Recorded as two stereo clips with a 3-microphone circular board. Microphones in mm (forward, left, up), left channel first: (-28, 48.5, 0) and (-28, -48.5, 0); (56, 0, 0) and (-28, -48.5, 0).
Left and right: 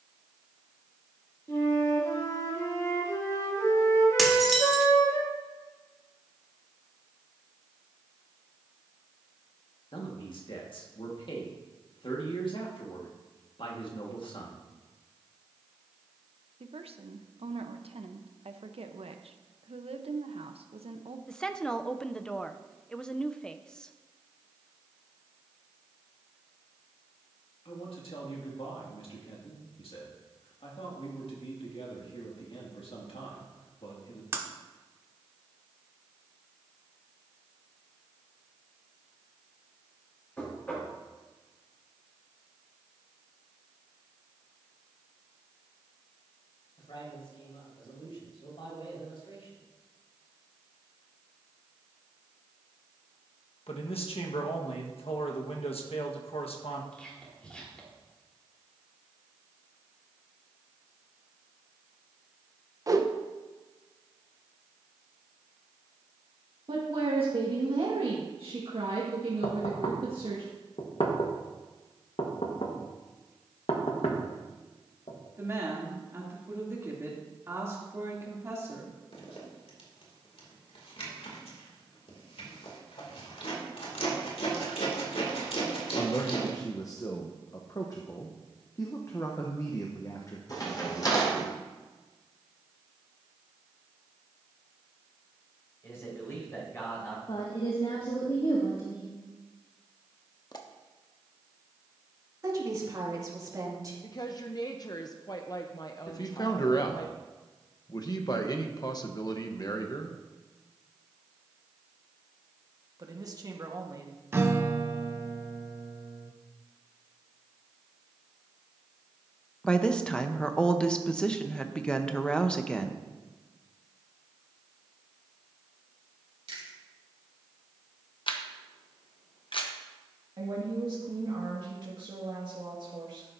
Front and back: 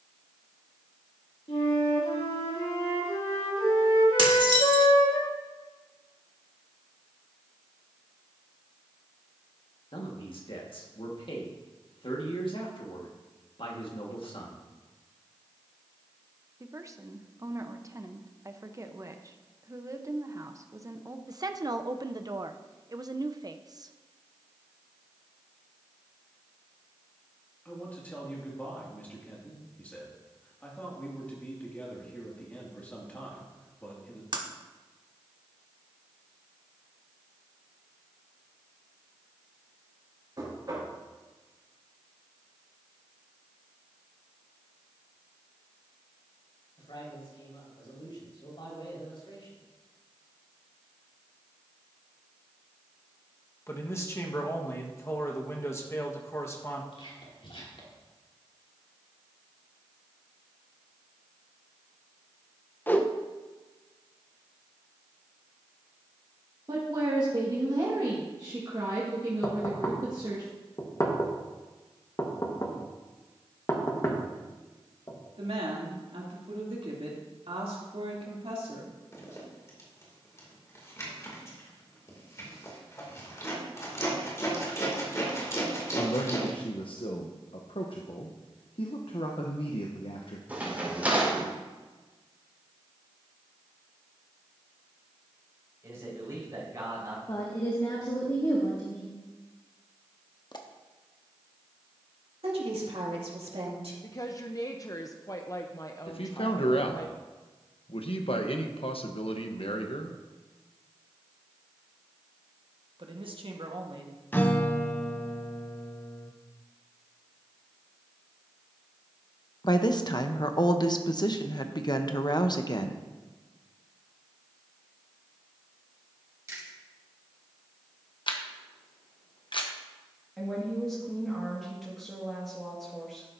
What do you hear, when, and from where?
1.5 s a flute: 35° left, 2.5 m
4.2 s dishes clattering: straight behind, 1.6 m
9.9 s a man speaking: 60° left, 1.6 m
16.6 s a woman speaking: 90° right, 0.8 m
21.3 s a woman speaking: 170° left, 0.6 m
27.6 s a man speaking: 105° left, 2 m
34.3 s breaking glass: 145° right, 1.0 m
40.4 s knocking: 160° left, 4.5 m
46.8 s a man speaking: 60° left, 5 m
53.7 s a man speaking: 90° left, 1.4 m
56.9 s whispering: 10° left, 3.5 m
62.9 s a whoosh: 40° right, 0.8 m
66.7 s a woman speaking: 105° right, 1.7 m
69.4 s knocking: 85° left, 1.4 m
75.4 s a woman speaking: 155° right, 3 m
79.1 s a zipper: 90° left, 2.5 m
85.9 s a man speaking: 40° left, 0.8 m
90.5 s a crack: 135° left, 4.5 m
95.8 s a man speaking: 150° left, 4.5 m
97.3 s a woman speaking: 75° left, 1.8 m
100.5 s a pop: 55° left, 0.9 m
102.4 s a woman speaking: 145° right, 2.5 m
104.0 s a woman speaking: 65° left, 0.7 m
106.1 s a man speaking: 45° left, 1.0 m
113.0 s a man speaking: 135° right, 1.3 m
114.3 s a guitar: 35° right, 0.7 m
119.6 s a woman speaking: 10° left, 0.8 m
126.5 s chewing: 90° right, 3 m
128.3 s a camera shutter: 60° left, 1.0 m
130.4 s a woman speaking: 60° right, 1.9 m